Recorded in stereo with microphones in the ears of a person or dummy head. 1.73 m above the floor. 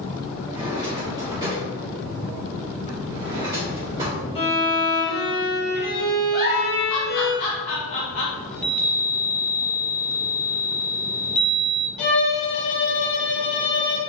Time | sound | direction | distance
0.5 | a drawer | 20° right (ahead or behind) | 1.8 m
4.3 | a violin | 35° left (ahead or behind) | 1.6 m
6.3 | a giggle | 50° left (ahead or behind) | 1.1 m
8.5 | a chime | 10° left (ahead or behind) | 0.6 m
12.0 | a violin | 40° left (ahead or behind) | 0.9 m